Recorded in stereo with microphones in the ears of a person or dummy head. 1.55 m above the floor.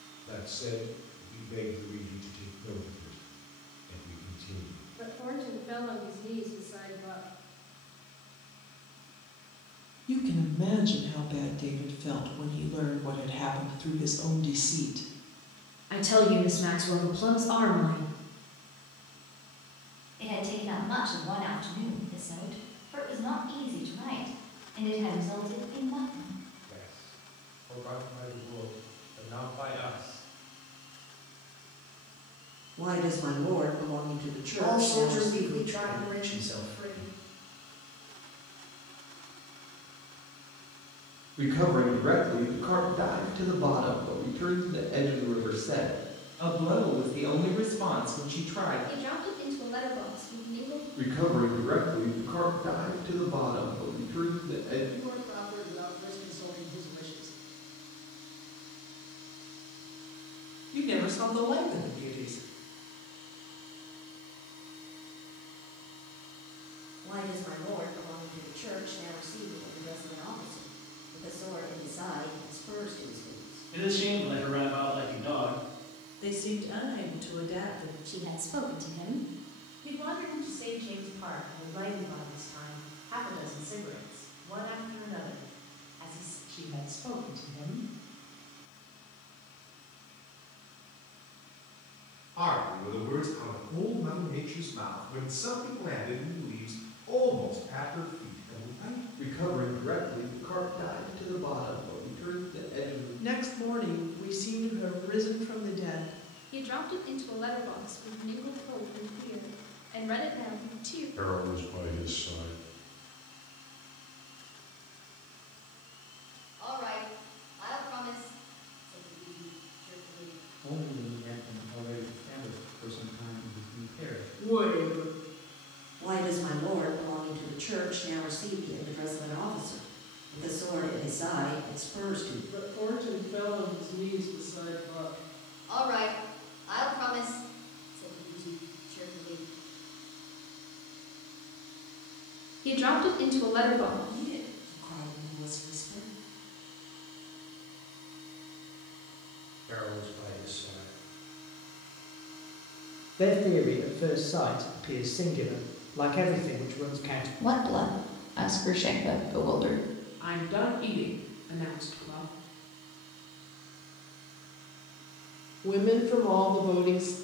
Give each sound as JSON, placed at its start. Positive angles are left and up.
{"t": 0.3, "sound": "a man speaking", "side_deg": 30, "distance_m": 1.0}
{"t": 5.0, "sound": "a woman speaking", "side_deg": 0, "distance_m": 0.9}
{"t": 10.1, "sound": "a woman speaking", "side_deg": 25, "distance_m": 0.6}
{"t": 15.9, "sound": "a woman speaking", "side_deg": 70, "distance_m": 0.5}
{"t": 20.2, "sound": "a woman speaking", "side_deg": 0, "distance_m": 1.3}
{"t": 26.7, "sound": "a man speaking", "side_deg": 10, "distance_m": 1.3}
{"t": 32.8, "sound": "a woman speaking", "side_deg": -65, "distance_m": 0.6}
{"t": 34.6, "sound": "a man speaking", "side_deg": -25, "distance_m": 0.9}
{"t": 41.4, "sound": "a man speaking", "side_deg": -40, "distance_m": 1.0}
{"t": 46.4, "sound": "a woman speaking", "side_deg": -40, "distance_m": 2.0}
{"t": 48.9, "sound": "a woman speaking", "side_deg": 25, "distance_m": 1.8}
{"t": 51.0, "sound": "a man speaking", "side_deg": -15, "distance_m": 0.9}
{"t": 54.9, "sound": "a man speaking", "side_deg": -75, "distance_m": 0.8}
{"t": 60.7, "sound": "a woman speaking", "side_deg": 80, "distance_m": 0.8}
{"t": 67.0, "sound": "a woman speaking", "side_deg": -10, "distance_m": 1.5}
{"t": 73.7, "sound": "a man speaking", "side_deg": -10, "distance_m": 1.8}
{"t": 76.2, "sound": "a woman speaking", "side_deg": 65, "distance_m": 0.8}
{"t": 78.0, "sound": "a woman speaking", "side_deg": -55, "distance_m": 0.5}
{"t": 79.8, "sound": "a woman speaking", "side_deg": -25, "distance_m": 0.9}
{"t": 86.5, "sound": "a woman speaking", "side_deg": -5, "distance_m": 0.8}
{"t": 92.4, "sound": "a man speaking", "side_deg": 55, "distance_m": 1.8}
{"t": 99.2, "sound": "a man speaking", "side_deg": 50, "distance_m": 0.7}
{"t": 103.2, "sound": "a woman speaking", "side_deg": 50, "distance_m": 0.6}
{"t": 106.5, "sound": "a woman speaking", "side_deg": 85, "distance_m": 0.7}
{"t": 111.2, "sound": "a man speaking", "side_deg": 20, "distance_m": 0.8}
{"t": 116.6, "sound": "a woman speaking", "side_deg": -5, "distance_m": 1.3}
{"t": 120.6, "sound": "a man speaking", "side_deg": 35, "distance_m": 1.3}
{"t": 124.4, "sound": "a woman speaking", "side_deg": 15, "distance_m": 1.1}
{"t": 126.0, "sound": "a woman speaking", "side_deg": -50, "distance_m": 0.9}
{"t": 132.5, "sound": "a woman speaking", "side_deg": 40, "distance_m": 0.7}
{"t": 135.7, "sound": "a woman speaking", "side_deg": 75, "distance_m": 0.9}
{"t": 142.7, "sound": "a woman speaking", "side_deg": 85, "distance_m": 0.8}
{"t": 144.1, "sound": "a woman speaking", "side_deg": 80, "distance_m": 1.4}
{"t": 149.7, "sound": "a man speaking", "side_deg": -70, "distance_m": 1.1}
{"t": 153.2, "sound": "a man speaking", "side_deg": 20, "distance_m": 0.6}
{"t": 157.4, "sound": "a woman speaking", "side_deg": 25, "distance_m": 0.6}
{"t": 160.2, "sound": "a woman speaking", "side_deg": 75, "distance_m": 0.5}
{"t": 165.6, "sound": "a woman speaking", "side_deg": 20, "distance_m": 0.5}